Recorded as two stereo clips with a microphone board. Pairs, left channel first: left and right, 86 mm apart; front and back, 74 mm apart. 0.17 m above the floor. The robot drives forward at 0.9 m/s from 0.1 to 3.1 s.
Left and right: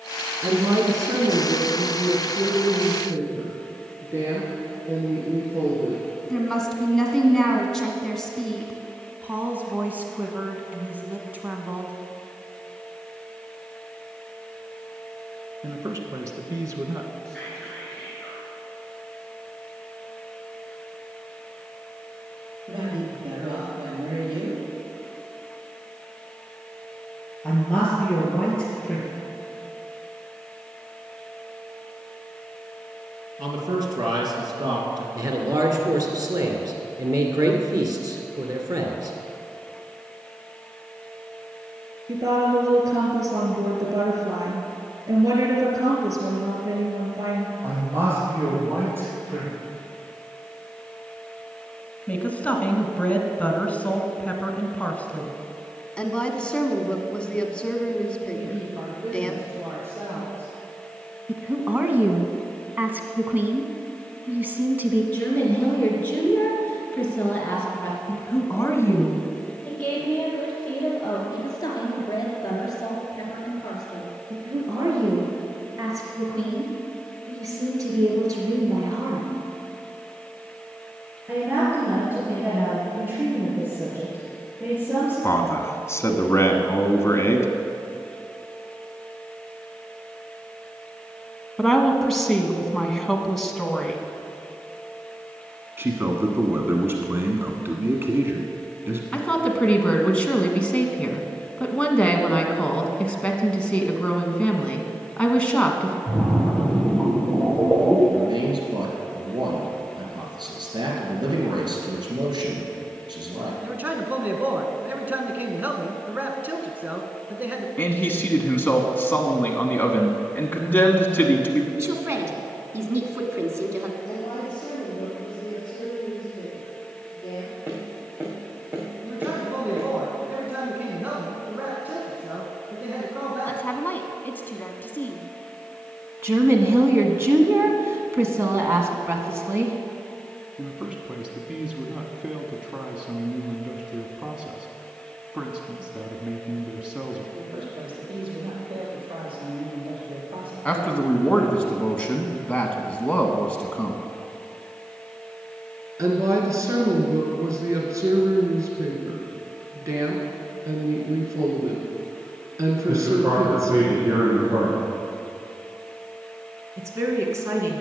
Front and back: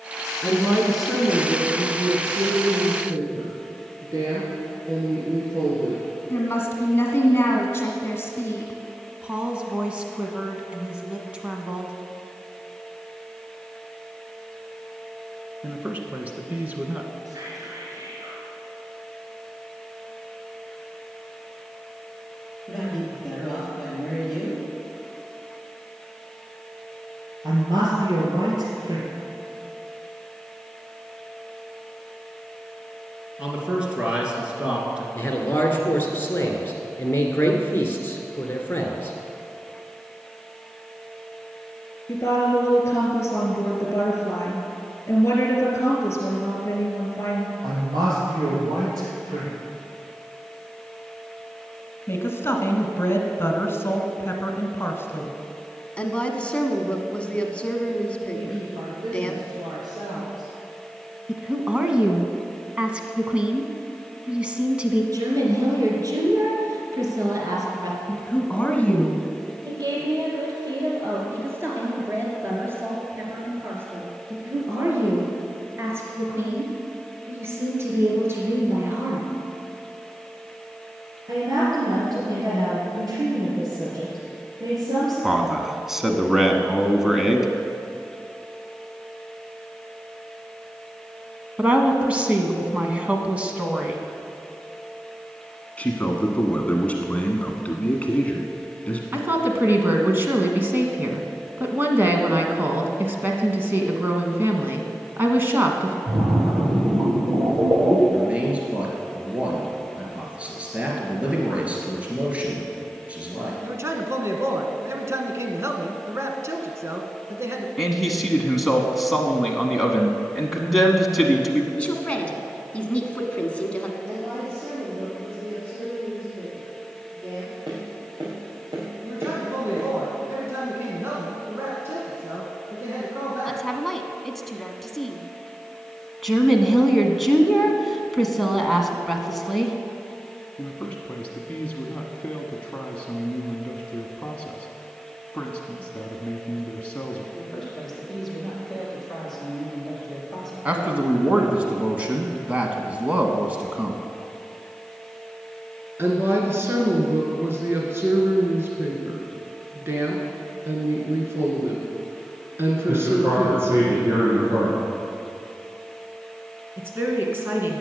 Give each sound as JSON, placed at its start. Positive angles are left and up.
{"t": 0.4, "sound": "a woman speaking", "azimuth_deg": -75, "distance_m": 2.0}
{"t": 6.3, "sound": "a woman speaking", "azimuth_deg": 10, "distance_m": 1.6}
{"t": 9.2, "sound": "a woman speaking", "azimuth_deg": -130, "distance_m": 1.5}
{"t": 15.6, "sound": "a man speaking", "azimuth_deg": -120, "distance_m": 1.4}
{"t": 17.2, "sound": "whispering", "azimuth_deg": 165, "distance_m": 2.5}
{"t": 22.7, "sound": "a man speaking", "azimuth_deg": -85, "distance_m": 4.0}
{"t": 27.4, "sound": "a man speaking", "azimuth_deg": 165, "distance_m": 3.0}
{"t": 33.4, "sound": "a man speaking", "azimuth_deg": -105, "distance_m": 2.5}
{"t": 35.1, "sound": "a man speaking", "azimuth_deg": -55, "distance_m": 2.0}
{"t": 42.1, "sound": "a woman speaking", "azimuth_deg": -50, "distance_m": 3.5}
{"t": 47.6, "sound": "a man speaking", "azimuth_deg": -150, "distance_m": 5.0}
{"t": 52.1, "sound": "a woman speaking", "azimuth_deg": 30, "distance_m": 1.2}
{"t": 56.0, "sound": "a woman speaking", "azimuth_deg": 40, "distance_m": 1.0}
{"t": 58.3, "sound": "a woman speaking", "azimuth_deg": -150, "distance_m": 4.5}
{"t": 61.3, "sound": "a woman speaking", "azimuth_deg": -125, "distance_m": 1.2}
{"t": 65.1, "sound": "a woman speaking", "azimuth_deg": 155, "distance_m": 3.0}
{"t": 68.1, "sound": "a woman speaking", "azimuth_deg": 60, "distance_m": 1.5}
{"t": 69.7, "sound": "a woman speaking", "azimuth_deg": 160, "distance_m": 4.0}
{"t": 71.3, "sound": "a woman speaking", "azimuth_deg": 130, "distance_m": 3.0}
{"t": 74.3, "sound": "a woman speaking", "azimuth_deg": -130, "distance_m": 3.5}
{"t": 81.3, "sound": "a woman speaking", "azimuth_deg": -155, "distance_m": 4.0}
{"t": 85.2, "sound": "a man speaking", "azimuth_deg": 100, "distance_m": 1.1}
{"t": 91.6, "sound": "a woman speaking", "azimuth_deg": 170, "distance_m": 1.1}
{"t": 95.8, "sound": "a man speaking", "azimuth_deg": -55, "distance_m": 1.3}
{"t": 99.1, "sound": "a woman speaking", "azimuth_deg": 155, "distance_m": 1.2}
{"t": 106.1, "sound": "a splash", "azimuth_deg": -160, "distance_m": 3.0}
{"t": 108.1, "sound": "a man speaking", "azimuth_deg": -110, "distance_m": 2.5}
{"t": 113.6, "sound": "a man speaking", "azimuth_deg": -150, "distance_m": 1.5}
{"t": 117.8, "sound": "a man speaking", "azimuth_deg": 90, "distance_m": 1.0}
{"t": 121.7, "sound": "a woman speaking", "azimuth_deg": -60, "distance_m": 1.5}
{"t": 124.0, "sound": "a woman speaking", "azimuth_deg": 130, "distance_m": 4.0}
{"t": 127.7, "sound": "tapping", "azimuth_deg": -160, "distance_m": 4.5}
{"t": 129.0, "sound": "a man speaking", "azimuth_deg": -145, "distance_m": 1.9}
{"t": 133.4, "sound": "a woman speaking", "azimuth_deg": 80, "distance_m": 1.0}
{"t": 136.2, "sound": "a woman speaking", "azimuth_deg": -90, "distance_m": 1.3}
{"t": 140.6, "sound": "a man speaking", "azimuth_deg": -30, "distance_m": 1.0}
{"t": 147.3, "sound": "a man speaking", "azimuth_deg": -85, "distance_m": 5.5}
{"t": 150.7, "sound": "a man speaking", "azimuth_deg": 145, "distance_m": 1.1}
{"t": 156.0, "sound": "a woman speaking", "azimuth_deg": -130, "distance_m": 2.5}
{"t": 162.9, "sound": "a man speaking", "azimuth_deg": -135, "distance_m": 3.0}
{"t": 166.8, "sound": "a woman speaking", "azimuth_deg": -130, "distance_m": 2.0}